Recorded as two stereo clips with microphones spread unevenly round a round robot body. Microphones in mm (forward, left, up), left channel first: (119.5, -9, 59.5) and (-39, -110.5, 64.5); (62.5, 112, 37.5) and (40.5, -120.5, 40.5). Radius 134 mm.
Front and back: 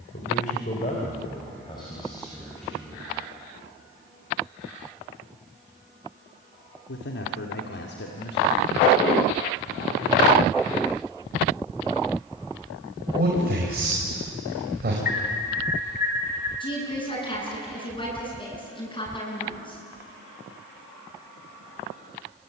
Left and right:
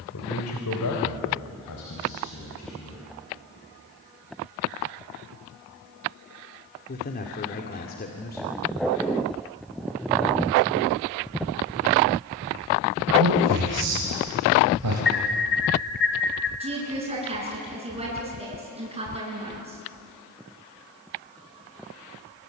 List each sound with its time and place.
0.1 s a man speaking: 80° left, 3 m; by 3.0 s 115° left, 6 m
6.9 s a man speaking: 40° left, 2.5 m
13.2 s a man speaking: 110° right, 4.5 m
15.1 s an alarm: 60° left, 2.5 m
16.6 s a woman speaking: 30° right, 10 m